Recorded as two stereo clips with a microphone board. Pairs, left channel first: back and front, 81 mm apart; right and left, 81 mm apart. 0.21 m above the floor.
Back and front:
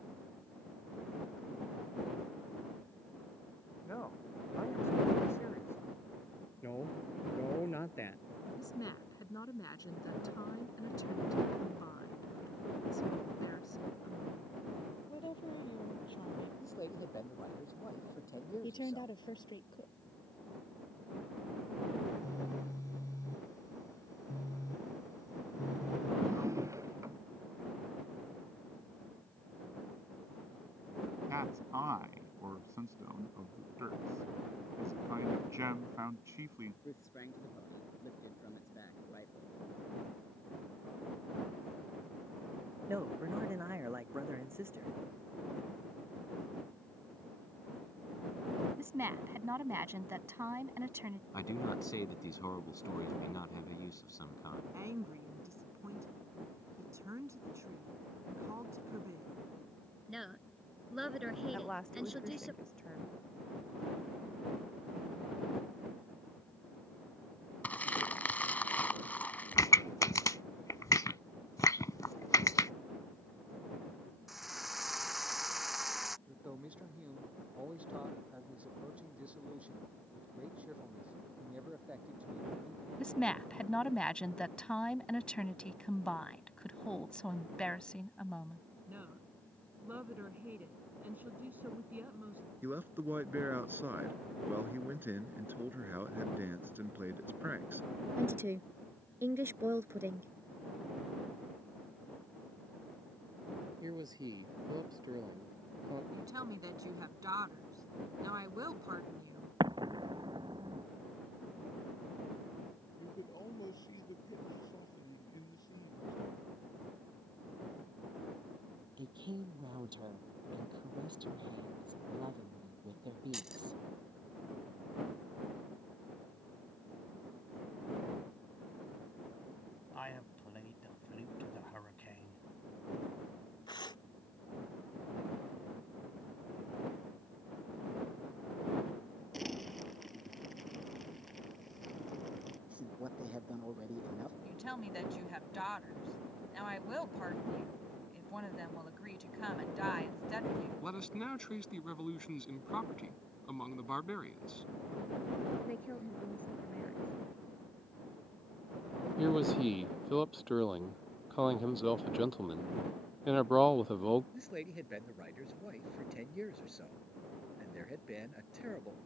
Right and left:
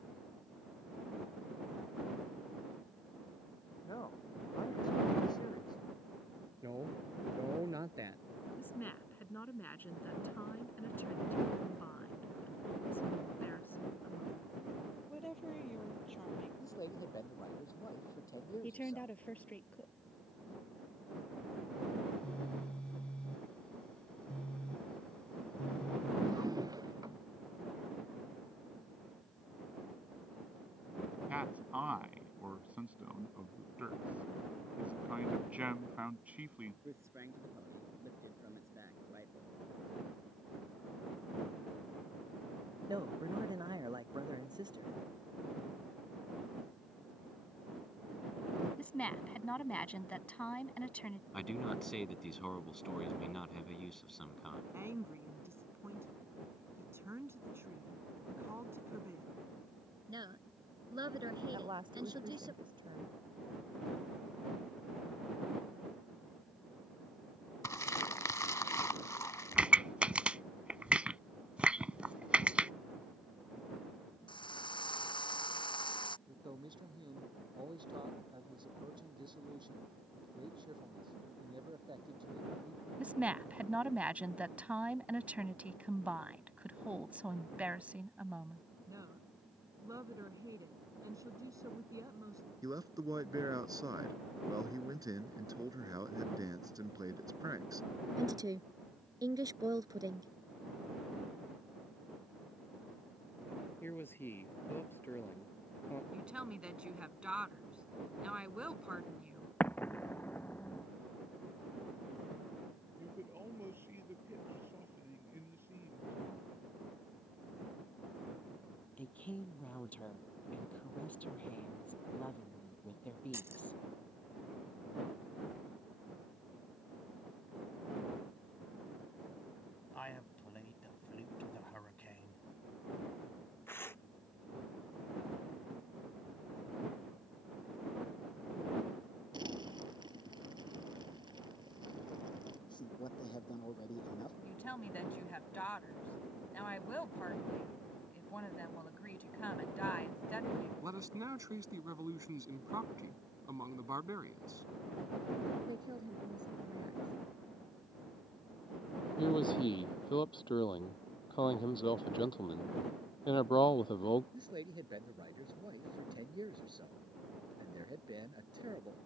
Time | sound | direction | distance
3.8 | a man speaking | 120° right | ?
6.6 | a man speaking | 125° left | ?
8.6 | a woman speaking | 150° right | ?
15.1 | a woman speaking | 175° right | ?
16.6 | a man speaking | 135° right | ?
18.6 | a woman speaking | 165° right | ?
22.0 | a phone buzzing | 160° right | ?
26.2 | a drawer | 50° left | ?
31.3 | a man speaking | 25° left | ?
36.8 | a man speaking | 135° left | ?
42.9 | a man speaking | 60° left | ?
48.8 | a woman speaking | 30° right | ?
51.3 | a man speaking | 175° right | ?
54.7 | a woman speaking | 40° left | ?
60.1 | a woman speaking | 85° left | ?
61.5 | a woman speaking | 100° left | ?
67.6 | crumpling | 120° right | ?
69.5 | a pop | 160° left | ?
74.3 | a drill | 85° right | ?
76.3 | a man speaking | 75° left | ?
83.0 | a woman speaking | 125° left | ?
88.9 | a woman speaking | 60° left | ?
92.6 | a man speaking | 60° left | ?
98.2 | a woman speaking | 55° left | ?
103.8 | a man speaking | 30° right | ?
106.1 | a woman speaking | 15° left | ?
109.6 | an explosion | 25° right | ?
113.0 | a man speaking | 150° left | ?
119.0 | a woman speaking | 20° right | ?
123.3 | keys jangling | 80° left | ?
129.9 | a man speaking | 140° right | ?
133.7 | tearing paper | 155° right | ?
139.3 | crumpling | 90° left | ?
142.7 | a man speaking | 75° right | ?
144.4 | a woman speaking | 95° right | ?
150.8 | a man speaking | 105° left | ?
155.7 | a woman speaking | 110° left | ?
159.2 | a man speaking | 90° right | ?
164.3 | a man speaking | 85° left | ?